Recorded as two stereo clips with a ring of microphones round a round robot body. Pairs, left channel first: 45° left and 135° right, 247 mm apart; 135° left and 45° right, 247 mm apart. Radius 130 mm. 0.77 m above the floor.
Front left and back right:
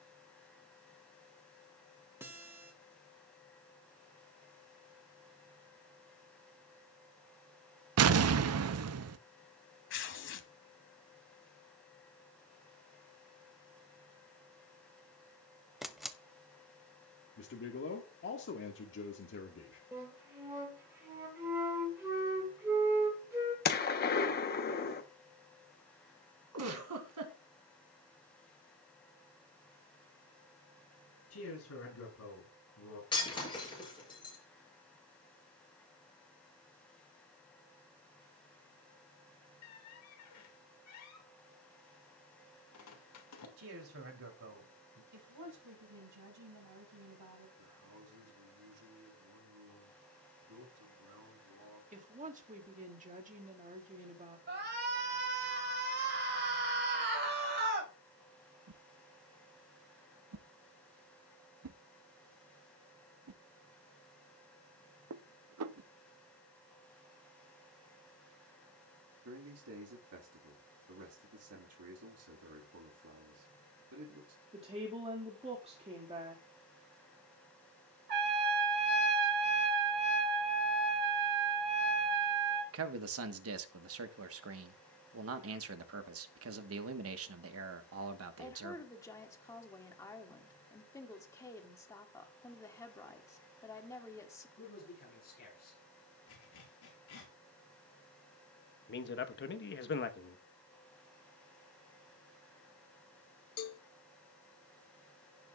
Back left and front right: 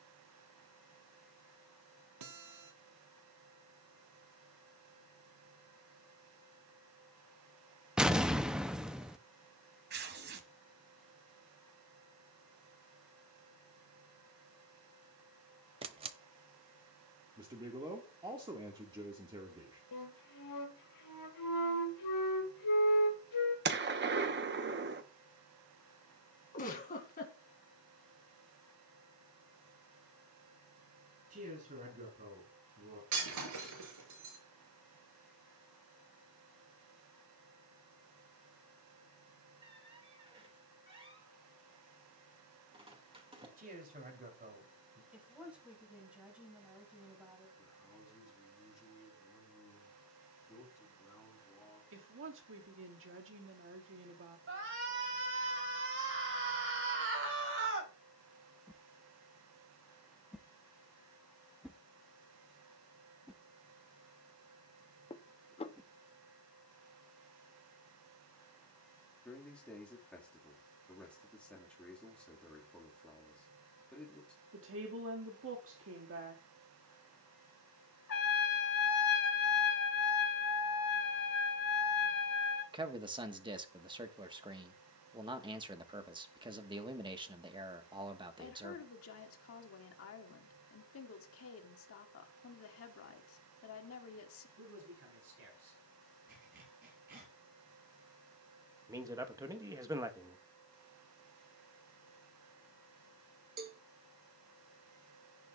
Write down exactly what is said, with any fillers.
Mister Bigelow also answered Joe's interrogation. Tears for Edgar Poe. Tears for Edgar Poe. If once we begin judging and arguing about it, the houses were usually of one room, built of round blocks. If once we begin judging and arguing about During these days of festival, the rest of the cemetery is also very full of flowers, but it looks... The table and the books came back. Cover the sun's disk with a circular screen will not answer the purpose because of the illumination of the error all about the observer. I'd heard of the Giant's Causeway in Ireland, and Fingal's Cave in Staffa, one of the Hebrides, but I'd never yet seen... Food was becoming scarce. Means that opportunity has been lacking.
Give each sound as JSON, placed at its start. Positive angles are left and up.
{"t": 2.2, "sound": "a guitar", "azimuth_deg": -55, "distance_m": 1.5}
{"t": 8.0, "sound": "an explosion", "azimuth_deg": -130, "distance_m": 0.6}
{"t": 9.9, "sound": "tearing paper", "azimuth_deg": 5, "distance_m": 1.1}
{"t": 15.8, "sound": "a camera shutter", "azimuth_deg": -50, "distance_m": 0.5}
{"t": 17.4, "sound": "a man speaking", "azimuth_deg": 20, "distance_m": 1.6}
{"t": 19.9, "sound": "a flute", "azimuth_deg": 145, "distance_m": 3.5}
{"t": 23.6, "sound": "a gunshot", "azimuth_deg": -5, "distance_m": 1.0}
{"t": 26.5, "sound": "a giggle", "azimuth_deg": -165, "distance_m": 2.5}
{"t": 31.3, "sound": "a man speaking", "azimuth_deg": 15, "distance_m": 8.5}
{"t": 33.1, "sound": "breaking glass", "azimuth_deg": -25, "distance_m": 7.0}
{"t": 39.6, "sound": "a squeak", "azimuth_deg": 25, "distance_m": 2.0}
{"t": 43.6, "sound": "a man speaking", "azimuth_deg": -105, "distance_m": 3.0}
{"t": 45.1, "sound": "a woman speaking", "azimuth_deg": -130, "distance_m": 5.5}
{"t": 47.6, "sound": "a man speaking", "azimuth_deg": -145, "distance_m": 6.0}
{"t": 51.9, "sound": "a woman speaking", "azimuth_deg": -75, "distance_m": 1.9}
{"t": 54.5, "sound": "a shout", "azimuth_deg": -85, "distance_m": 4.5}
{"t": 58.7, "sound": "a whoosh", "azimuth_deg": -135, "distance_m": 0.8}
{"t": 65.1, "sound": "dishes clattering", "azimuth_deg": -155, "distance_m": 0.7}
{"t": 69.2, "sound": "a man speaking", "azimuth_deg": -140, "distance_m": 1.7}
{"t": 74.5, "sound": "a woman speaking", "azimuth_deg": -70, "distance_m": 1.8}
{"t": 78.1, "sound": "a trumpet", "azimuth_deg": 180, "distance_m": 4.0}
{"t": 82.7, "sound": "a man speaking", "azimuth_deg": -115, "distance_m": 1.3}
{"t": 88.4, "sound": "a woman speaking", "azimuth_deg": 120, "distance_m": 1.8}
{"t": 94.6, "sound": "a man speaking", "azimuth_deg": -10, "distance_m": 8.0}
{"t": 96.3, "sound": "a zipper", "azimuth_deg": 10, "distance_m": 5.5}
{"t": 98.9, "sound": "a man speaking", "azimuth_deg": 25, "distance_m": 1.1}
{"t": 103.6, "sound": "a cowbell", "azimuth_deg": 10, "distance_m": 1.1}